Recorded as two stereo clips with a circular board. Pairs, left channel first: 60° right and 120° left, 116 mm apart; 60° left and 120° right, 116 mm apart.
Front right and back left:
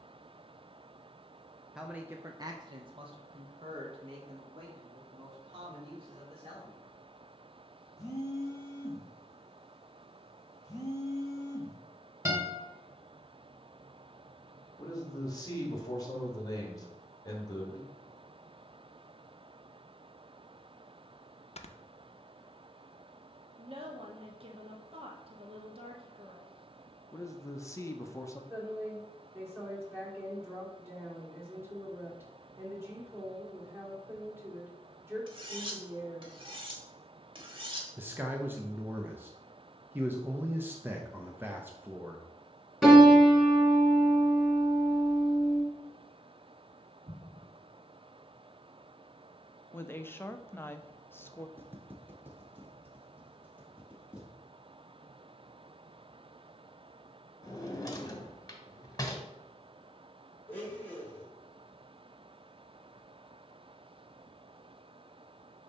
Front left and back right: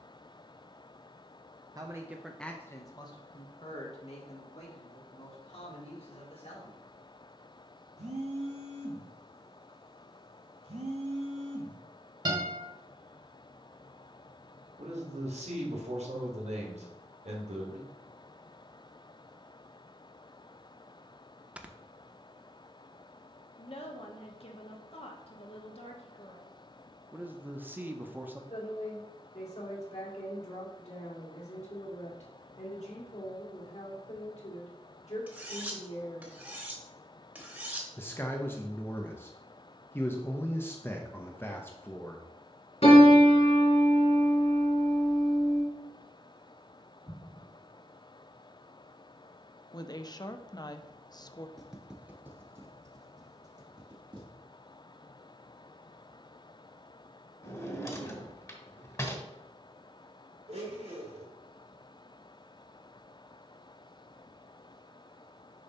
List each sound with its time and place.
1.8 s a man speaking: 155° right, 0.6 m; by 6.8 s 75° left, 3 m
8.0 s a phone buzzing: 115° right, 1.3 m
12.2 s a guitar: 170° right, 2 m
14.8 s a man speaking: 115° right, 1.6 m
21.6 s snoring: 40° right, 0.5 m
23.6 s a woman speaking: 85° left, 1.2 m
27.1 s a man speaking: 70° right, 0.7 m
28.5 s a woman speaking: 50° left, 2 m
35.3 s cutlery clinking: 165° left, 1.5 m
38.0 s a man speaking: 85° left, 0.7 m
42.8 s a piano: 35° left, 3 m
47.1 s an explosion: 115° left, 1.0 m
49.7 s a woman speaking: 10° left, 0.5 m
51.6 s footsteps: 145° left, 0.9 m; by 54.3 s 160° right, 1.9 m
57.4 s a drawer: 5° right, 1.1 m
60.5 s a blender: 135° right, 1.9 m